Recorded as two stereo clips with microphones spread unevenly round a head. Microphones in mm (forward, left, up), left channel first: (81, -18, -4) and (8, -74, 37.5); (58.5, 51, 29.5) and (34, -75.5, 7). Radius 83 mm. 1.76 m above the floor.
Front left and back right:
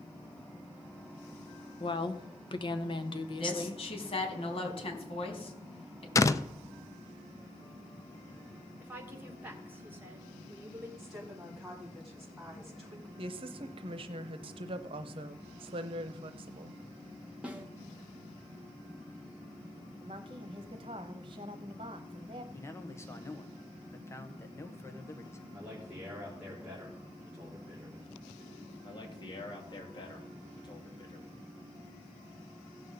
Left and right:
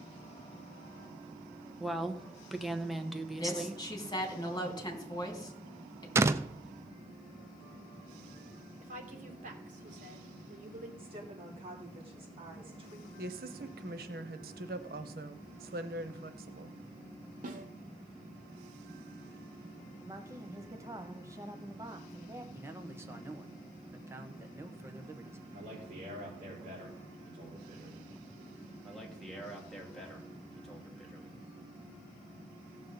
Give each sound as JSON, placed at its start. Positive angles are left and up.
{"t": 1.8, "sound": "a woman speaking", "azimuth_deg": -5, "distance_m": 1.2}
{"t": 3.3, "sound": "a woman speaking", "azimuth_deg": 20, "distance_m": 3.0}
{"t": 6.2, "sound": "a door slam", "azimuth_deg": -35, "distance_m": 0.5}
{"t": 8.8, "sound": "a woman speaking", "azimuth_deg": -75, "distance_m": 2.5}
{"t": 11.0, "sound": "a woman speaking", "azimuth_deg": -55, "distance_m": 6.0}
{"t": 13.2, "sound": "a woman speaking", "azimuth_deg": -140, "distance_m": 0.8}
{"t": 17.4, "sound": "a snare drum", "azimuth_deg": -95, "distance_m": 1.5}
{"t": 20.0, "sound": "a woman speaking", "azimuth_deg": -175, "distance_m": 0.7}
{"t": 22.5, "sound": "a man speaking", "azimuth_deg": -30, "distance_m": 1.5}
{"t": 25.5, "sound": "a man speaking", "azimuth_deg": -70, "distance_m": 4.0}
{"t": 28.8, "sound": "a man speaking", "azimuth_deg": -5, "distance_m": 3.5}